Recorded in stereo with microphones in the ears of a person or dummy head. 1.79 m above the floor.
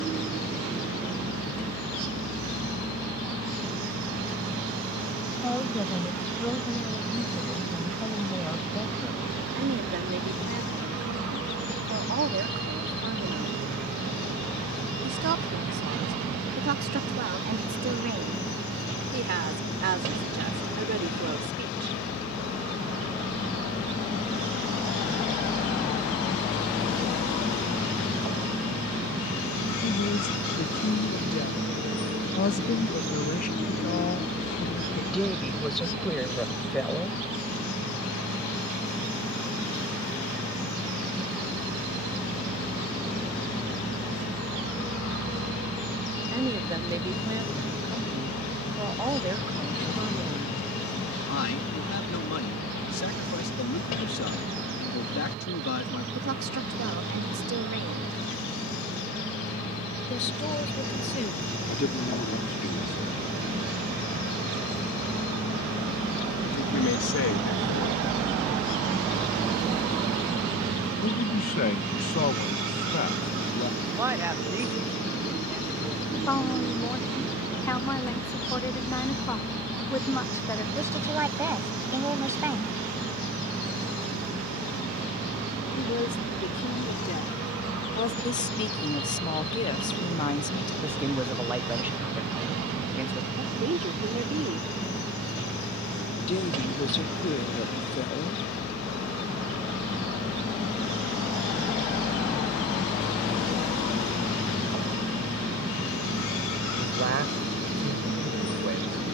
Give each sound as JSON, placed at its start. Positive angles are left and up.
{"t": 5.4, "sound": "a woman speaking", "side_deg": 5}
{"t": 9.6, "sound": "a woman speaking", "side_deg": -65}
{"t": 15.0, "sound": "a woman speaking", "side_deg": -65}
{"t": 16.6, "sound": "a woman speaking", "side_deg": -60}
{"t": 19.1, "sound": "a woman speaking", "side_deg": -60}
{"t": 29.8, "sound": "a woman speaking", "side_deg": 40}
{"t": 35.1, "sound": "a woman speaking", "side_deg": 0}
{"t": 46.3, "sound": "a woman speaking", "side_deg": -15}
{"t": 51.3, "sound": "a man speaking", "side_deg": 80}
{"t": 56.1, "sound": "a woman speaking", "side_deg": -80}
{"t": 60.1, "sound": "a woman speaking", "side_deg": 50}
{"t": 61.7, "sound": "a man speaking", "side_deg": 45}
{"t": 66.4, "sound": "a man speaking", "side_deg": 75}
{"t": 71.0, "sound": "a man speaking", "side_deg": 45}
{"t": 73.8, "sound": "a man speaking", "side_deg": -25}
{"t": 76.1, "sound": "a woman speaking", "side_deg": 10}
{"t": 80.8, "sound": "a woman speaking", "side_deg": -20}
{"t": 85.8, "sound": "a woman speaking", "side_deg": 40}
{"t": 88.2, "sound": "a woman speaking", "side_deg": 25}
{"t": 90.8, "sound": "a man speaking", "side_deg": -15}
{"t": 93.4, "sound": "a woman speaking", "side_deg": -45}
{"t": 96.3, "sound": "a woman speaking", "side_deg": 45}
{"t": 106.8, "sound": "a man speaking", "side_deg": -65}